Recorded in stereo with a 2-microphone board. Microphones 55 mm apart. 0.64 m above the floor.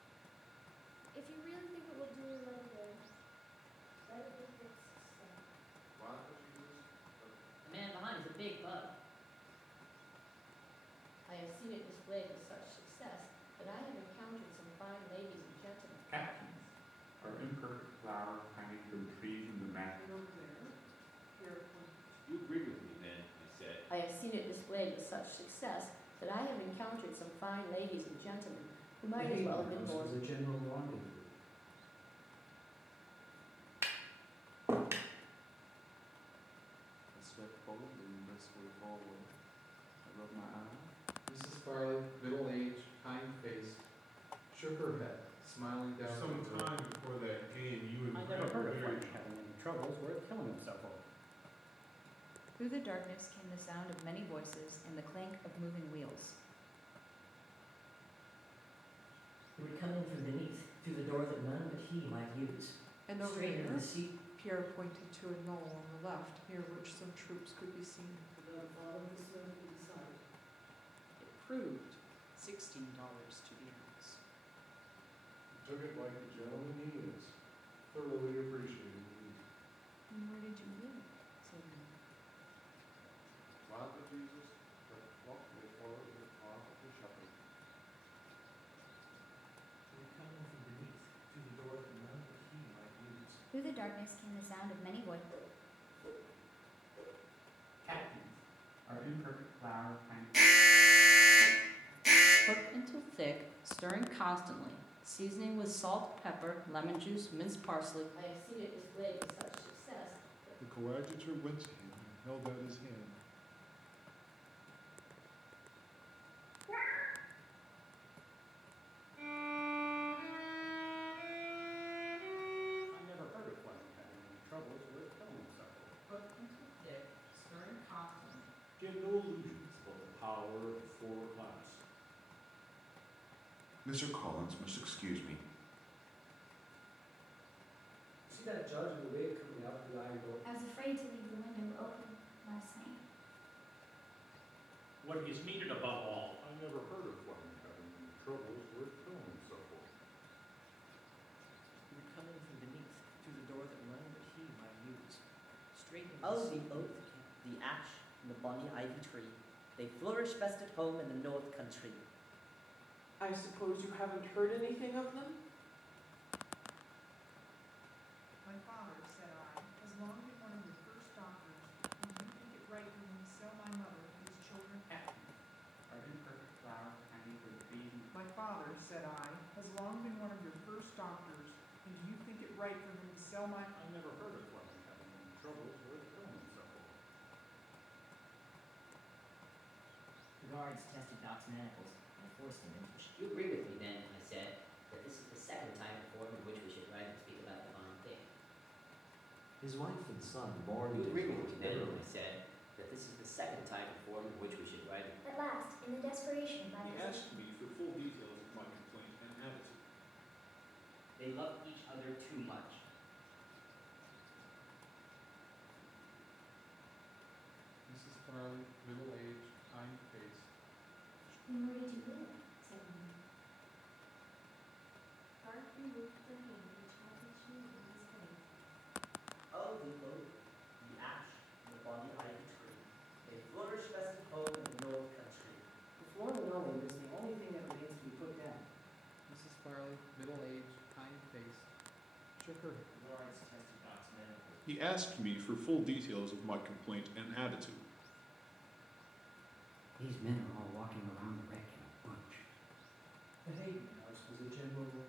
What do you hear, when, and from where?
1.1 s a woman speaking: 15° left (ahead or behind), 0.6 m; by 5.4 s 30° right (ahead or behind), 2 m
6.0 s a man speaking: 25° right (ahead or behind), 2 m
7.6 s a woman speaking: 5° right (ahead or behind), 1.6 m
11.3 s a woman speaking: 20° left (ahead or behind), 1.2 m
16.1 s a man speaking: 45° right (ahead or behind), 1.9 m
20.0 s a woman speaking: 45° right (ahead or behind), 1.1 m
22.3 s a man speaking: 20° left (ahead or behind), 1.0 m
23.9 s a woman speaking: 45° left (ahead or behind), 0.8 m
29.2 s a man speaking: 60° left (ahead or behind), 1.7 m
33.8 s tapping: 55° right (ahead or behind), 0.7 m
37.1 s a man speaking: 10° left (ahead or behind), 0.7 m
41.3 s a man speaking: 5° left (ahead or behind), 1.7 m
46.0 s a man speaking: 70° right (ahead or behind), 3.5 m
48.1 s a man speaking: 35° right (ahead or behind), 0.8 m
52.6 s a woman speaking: 25° left (ahead or behind), 0.6 m
59.6 s a man speaking: 70° right (ahead or behind), 2 m
63.1 s a woman speaking: 5° right (ahead or behind), 0.7 m
68.4 s a woman speaking: 70° right (ahead or behind), 2.5 m
71.2 s a woman speaking: 10° right (ahead or behind), 0.7 m
75.5 s a man speaking: 45° right (ahead or behind), 2.5 m
80.1 s a woman speaking: 20° left (ahead or behind), 0.6 m
83.7 s a man speaking: 25° left (ahead or behind), 0.7 m
89.9 s a man speaking: 60° right (ahead or behind), 1.7 m
93.5 s a woman speaking: 30° left (ahead or behind), 0.6 m
95.3 s a whoosh: 80° right, 3 m
97.8 s a man speaking: 75° right (ahead or behind), 3.5 m
100.3 s an alarm: 5° right (ahead or behind), 1.2 m
102.5 s a woman speaking: 5° right (ahead or behind), 0.6 m
108.2 s a woman speaking: 5° right (ahead or behind), 1.5 m
110.6 s a man speaking: 20° right (ahead or behind), 0.5 m
116.7 s a cat meowing: 35° left (ahead or behind), 0.9 m
119.2 s a violin: 25° right (ahead or behind), 1.8 m
122.9 s a man speaking: 30° right (ahead or behind), 1.1 m
126.1 s a woman speaking: 30° right (ahead or behind), 3 m
128.8 s a man speaking: 60° right (ahead or behind), 1.5 m
133.8 s a man speaking: 15° right (ahead or behind), 0.8 m
138.3 s a man speaking: 65° right (ahead or behind), 3 m
140.4 s a woman speaking: centre (ahead or behind), 2.5 m
145.0 s a man speaking: 35° right (ahead or behind), 1.3 m
146.4 s a man speaking: 35° left (ahead or behind), 1.3 m
151.9 s a man speaking: 5° right (ahead or behind), 0.7 m
156.2 s a man speaking: 10° right (ahead or behind), 0.7 m
163.2 s a woman speaking: 30° left (ahead or behind), 1.3 m
168.4 s a woman speaking: 5° right (ahead or behind), 1.2 m
174.9 s a man speaking: 40° left (ahead or behind), 1.6 m
178.1 s a woman speaking: 45° left (ahead or behind), 0.9 m
183.8 s a man speaking: 40° right (ahead or behind), 1.3 m
190.4 s a man speaking: 70° right (ahead or behind), 1.8 m
193.2 s a man speaking: 15° right (ahead or behind), 2.5 m
199.6 s a man speaking: 15° left (ahead or behind), 1.4 m
200.9 s a man speaking: 55° right (ahead or behind), 1.1 m
205.2 s a woman speaking: 25° right (ahead or behind), 2.5 m
206.8 s a man speaking: 50° left (ahead or behind), 1.2 m
211.2 s a man speaking: 35° right (ahead or behind), 2.5 m
217.9 s a man speaking: 10° right (ahead or behind), 0.9 m
221.5 s a woman speaking: 70° right (ahead or behind), 2.5 m
225.4 s a woman speaking: 70° right (ahead or behind), 3 m
229.5 s a man speaking: 75° right (ahead or behind), 2.5 m
236.0 s a man speaking: 50° right (ahead or behind), 1.1 m
239.3 s a man speaking: 10° left (ahead or behind), 0.5 m
242.9 s a man speaking: 70° right (ahead or behind), 3 m
244.7 s a man speaking: 15° right (ahead or behind), 0.5 m
250.0 s a man speaking: 20° right (ahead or behind), 0.6 m
253.4 s a man speaking: 65° right (ahead or behind), 3 m